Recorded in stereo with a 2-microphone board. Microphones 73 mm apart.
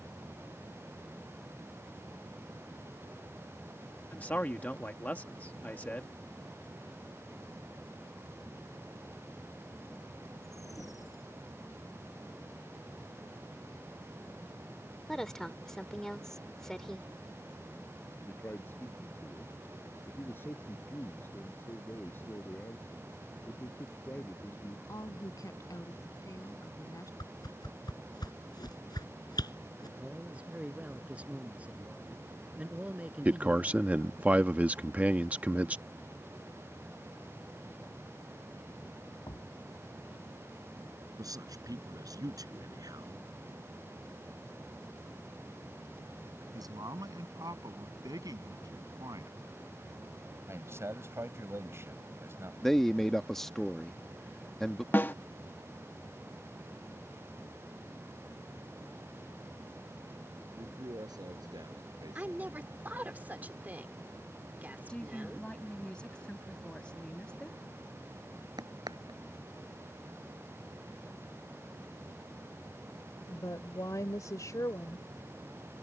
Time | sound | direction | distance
4.1 | a man speaking | 25° left (ahead or behind) | ?
10.4 | a whoosh | 55° left (ahead or behind) | ?
15.1 | a woman speaking | 5° left (ahead or behind) | ?
18.3 | a man speaking | 30° left (ahead or behind) | ?
24.9 | a woman speaking | 55° left (ahead or behind) | ?
27.2 | a whoosh | 80° left | ?
30.0 | a man speaking | 20° right (ahead or behind) | ?
33.2 | a man speaking | 20° right (ahead or behind) | ?
39.3 | a thud | 65° left (ahead or behind) | ?
41.2 | a man speaking | 60° right (ahead or behind) | ?
46.5 | a man speaking | 65° right (ahead or behind) | ?
50.5 | a man speaking | 40° right (ahead or behind) | ?
52.6 | a man speaking | 5° left (ahead or behind) | ?
54.9 | a snare drum | 30° left (ahead or behind) | ?
60.6 | a man speaking | 75° right (ahead or behind) | ?
62.1 | a woman speaking | 25° right (ahead or behind) | ?
64.9 | a woman speaking | 15° left (ahead or behind) | ?
68.6 | a crack | 85° right | ?
73.3 | a woman speaking | 55° left (ahead or behind) | ?